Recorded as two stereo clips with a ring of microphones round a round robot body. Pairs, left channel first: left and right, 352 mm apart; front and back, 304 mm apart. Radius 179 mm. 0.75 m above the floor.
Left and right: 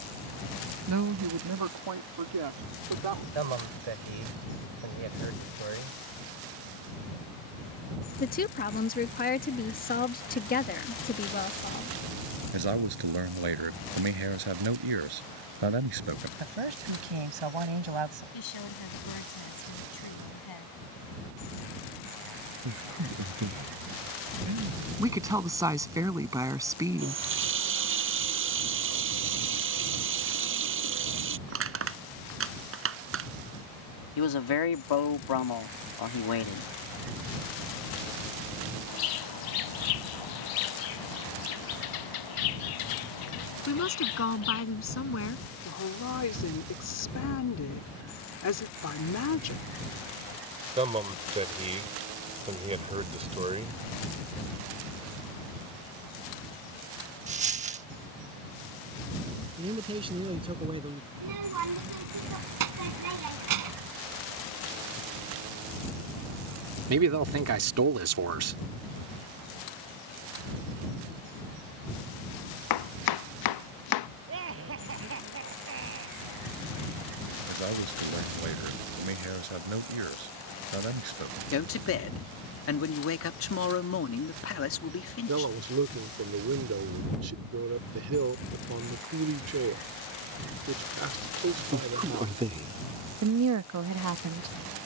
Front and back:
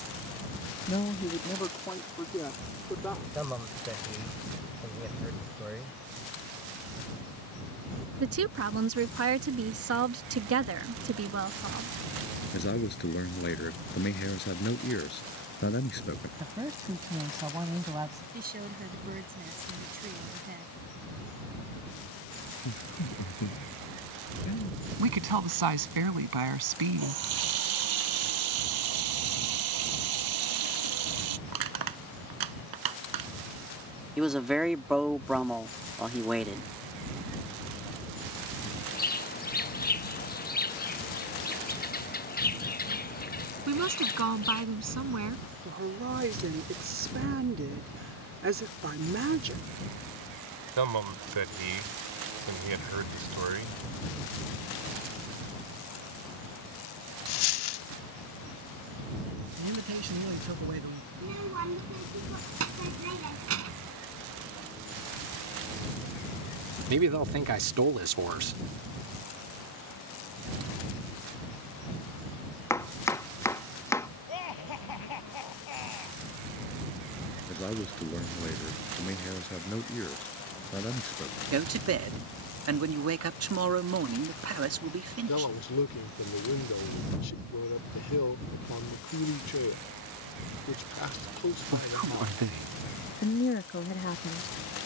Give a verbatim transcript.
No, he would never quite forget, but that was... Some of us that age can get purgatory. The two problems require to be solved together to be well solved. As I was to learn later, the Mayhares have no ears, not any spoken. The first who came saw one angel outside. He showed her the bird's nest in the tree overhead. We could tell the size fairly by our speed. He was a very Beau Brummel while he waited. We must have gone by them somewhere. The horizon expanded as if by magic. Some of them, said he, when he had heard the story. The invitation nearly took away the... Maybe they'll think I stole his horse. As I was to learn later, Mayhares have no ears, not any stomach. Go to bed, and when you wake up tomorrow morning, the palace will be finished. Stella was looking from the window when she rode up the hill upon the Cooley trail, which passed close by the house. The miracle had happened.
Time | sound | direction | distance
0.9 | a woman speaking | 65° right | ?
3.4 | a man speaking | 90° right | ?
8.2 | a woman speaking | 150° left | ?
12.5 | a man speaking | 65° right | ?
16.4 | a man speaking | 100° right | ?
18.3 | a woman speaking | 120° left | ?
22.6 | a man speaking | 45° right | ?
25.0 | a woman speaking | 170° right | ?
27.0 | a running tap | 145° right | ?
31.5 | crushing | 145° right | ?
34.2 | a man speaking | 90° left | ?
38.9 | a bird | 60° left | ?
43.7 | a woman speaking | 145° left | ?
45.6 | a woman speaking | 135° left | ?
50.8 | a man speaking | 165° right | ?
57.3 | a dropped coin | 20° right | ?
59.6 | a man speaking | 165° right | ?
61.1 | a child speaking | 125° right | ?
66.9 | a man speaking | 135° right | ?
72.7 | chopping | 80° left | ?
74.3 | laughter | 35° right | ?
77.5 | a man speaking | 85° right | ?
81.5 | a man speaking | 140° left | ?
85.3 | a man speaking | 40° right | ?
91.7 | a man speaking | 165° right | ?
93.2 | a woman speaking | 55° right | ?